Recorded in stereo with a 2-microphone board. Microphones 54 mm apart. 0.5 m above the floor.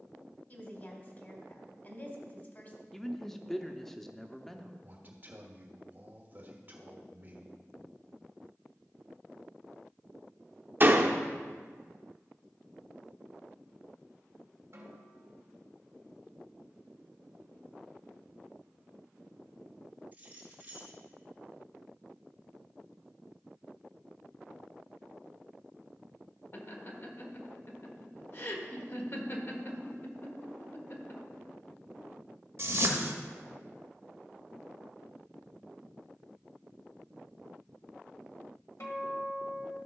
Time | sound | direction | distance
0.5 | a woman speaking | 40° left (ahead or behind) | 1.8 m
2.9 | a man speaking | 5° left (ahead or behind) | 0.7 m
4.8 | a man speaking | 35° right (ahead or behind) | 1.3 m
10.8 | a door slam | 40° right (ahead or behind) | 0.8 m
14.7 | a snare drum | 55° right (ahead or behind) | 2.5 m
20.1 | keys jangling | 30° right (ahead or behind) | 3.5 m
26.5 | laughter | 50° left (ahead or behind) | 1.5 m
32.6 | a whoosh | 60° right (ahead or behind) | 1.2 m
38.8 | a guitar | 60° left (ahead or behind) | 1.5 m